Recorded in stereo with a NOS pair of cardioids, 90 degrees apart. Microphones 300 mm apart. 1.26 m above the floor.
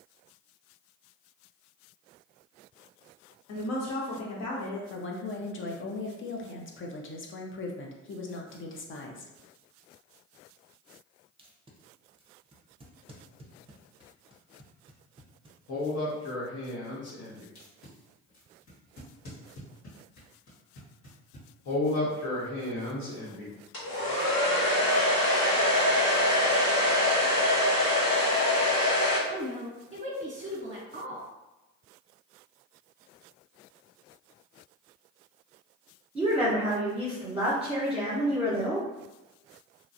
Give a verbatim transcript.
And the most awful thing about it, for one who had enjoyed only a field hand's privileges for improvement, he was not to be despised. Hold up your hands and hold up your hands and be how you used to love cherry jam when you were little?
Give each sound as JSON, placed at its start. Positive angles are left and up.
{"t": 3.5, "sound": "a woman speaking", "azimuth_deg": 60, "distance_m": 1.1}
{"t": 4.9, "sound": "a woman speaking", "azimuth_deg": 40, "distance_m": 0.7}
{"t": 11.4, "sound": "tape being pulled", "azimuth_deg": -20, "distance_m": 0.7}
{"t": 15.7, "sound": "a man speaking", "azimuth_deg": 55, "distance_m": 1.0}
{"t": 17.6, "sound": "tape being pulled", "azimuth_deg": 60, "distance_m": 1.7}
{"t": 21.6, "sound": "a man speaking", "azimuth_deg": 65, "distance_m": 1.6}
{"t": 23.7, "sound": "a hair dryer", "azimuth_deg": 50, "distance_m": 1.4}
{"t": 29.3, "sound": "a woman speaking", "azimuth_deg": -25, "distance_m": 1.0}
{"t": 36.1, "sound": "a woman speaking", "azimuth_deg": -15, "distance_m": 1.1}